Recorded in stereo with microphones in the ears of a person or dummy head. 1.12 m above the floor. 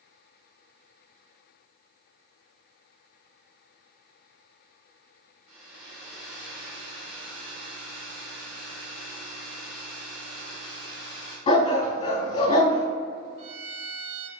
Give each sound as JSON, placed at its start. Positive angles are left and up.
{"t": 5.5, "sound": "a hair dryer", "side_deg": 0, "distance_m": 2.0}
{"t": 11.5, "sound": "a dog barking", "side_deg": 35, "distance_m": 2.0}
{"t": 13.4, "sound": "a violin", "side_deg": -40, "distance_m": 0.7}